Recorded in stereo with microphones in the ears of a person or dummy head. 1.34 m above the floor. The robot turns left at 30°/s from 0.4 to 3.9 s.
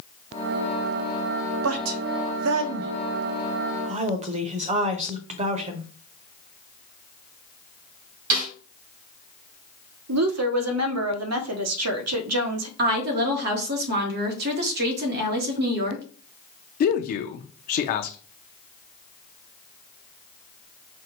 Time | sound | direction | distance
1.6 | a woman speaking | 70° right (ahead or behind) | 0.7 m
8.3 | a snare drum | 60° right (ahead or behind) | 2.5 m
10.1 | a woman speaking | 75° right (ahead or behind) | 0.8 m
12.8 | a woman speaking | 55° right (ahead or behind) | 1.2 m
16.8 | a man speaking | 45° left (ahead or behind) | 0.6 m